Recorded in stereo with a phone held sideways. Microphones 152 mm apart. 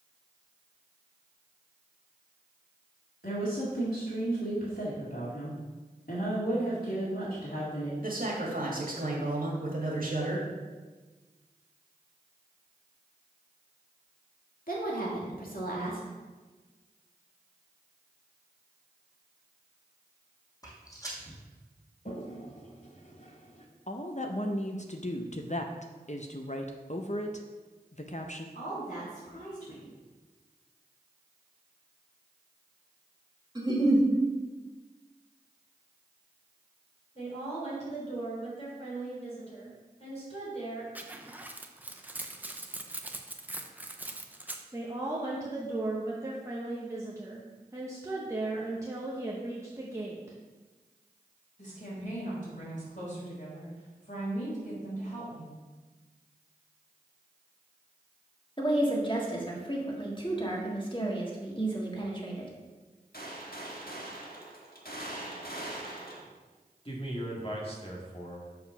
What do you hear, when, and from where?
3.2 s a woman speaking: 80° left, 2 m
8.0 s a man speaking: 65° right (ahead or behind), 2.0 m
14.7 s a woman speaking: 65° left (ahead or behind), 2 m
20.6 s footsteps: 20° left (ahead or behind), 1.9 m
22.1 s a toilet flushing: 50° left (ahead or behind), 1.2 m
23.9 s a woman speaking: 50° left (ahead or behind), 0.5 m
28.6 s a woman speaking: 55° left (ahead or behind), 3.5 m
33.5 s a giggle: 25° right (ahead or behind), 1.7 m
37.1 s a woman speaking: 40° left (ahead or behind), 3.5 m
41.0 s a zipper: 10° right (ahead or behind), 0.6 m
44.7 s a woman speaking: 20° right (ahead or behind), 0.9 m
51.6 s a woman speaking: 55° left (ahead or behind), 3.5 m
58.6 s a woman speaking: 35° left (ahead or behind), 1.6 m
63.1 s a gunshot: 75° left (ahead or behind), 1.4 m
66.8 s a man speaking: 35° left (ahead or behind), 1.6 m